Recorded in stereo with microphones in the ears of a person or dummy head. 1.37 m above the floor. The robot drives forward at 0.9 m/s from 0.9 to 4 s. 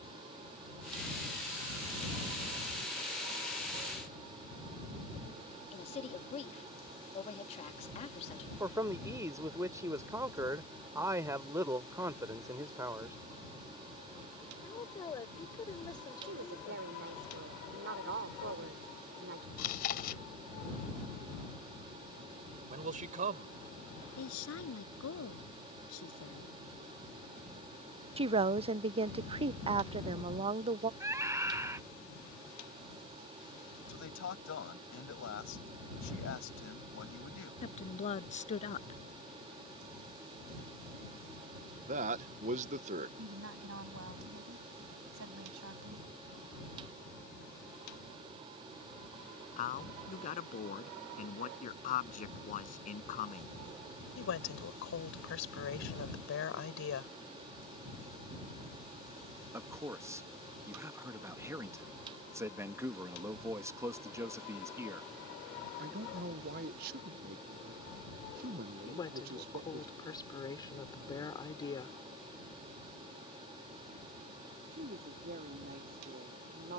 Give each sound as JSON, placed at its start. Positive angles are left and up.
{"t": 5.7, "sound": "a woman speaking", "side_deg": 35}
{"t": 8.6, "sound": "a man speaking", "side_deg": -15}
{"t": 14.6, "sound": "a woman speaking", "side_deg": 25}
{"t": 16.2, "sound": "a woman speaking", "side_deg": -60}
{"t": 19.6, "sound": "chewing", "side_deg": 50}
{"t": 22.7, "sound": "a man speaking", "side_deg": -40}
{"t": 24.2, "sound": "a woman speaking", "side_deg": 85}
{"t": 28.2, "sound": "a woman speaking", "side_deg": -30}
{"t": 31.0, "sound": "a scream", "side_deg": -15}
{"t": 33.9, "sound": "a man speaking", "side_deg": 75}
{"t": 37.6, "sound": "a woman speaking", "side_deg": 40}
{"t": 41.9, "sound": "a man speaking", "side_deg": -45}
{"t": 43.2, "sound": "a woman speaking", "side_deg": -75}
{"t": 49.6, "sound": "a man speaking", "side_deg": 45}
{"t": 54.2, "sound": "a woman speaking", "side_deg": 75}
{"t": 59.5, "sound": "a man speaking", "side_deg": -15}
{"t": 65.8, "sound": "a man speaking", "side_deg": -50}
{"t": 68.9, "sound": "a woman speaking", "side_deg": 25}
{"t": 74.7, "sound": "a woman speaking", "side_deg": -45}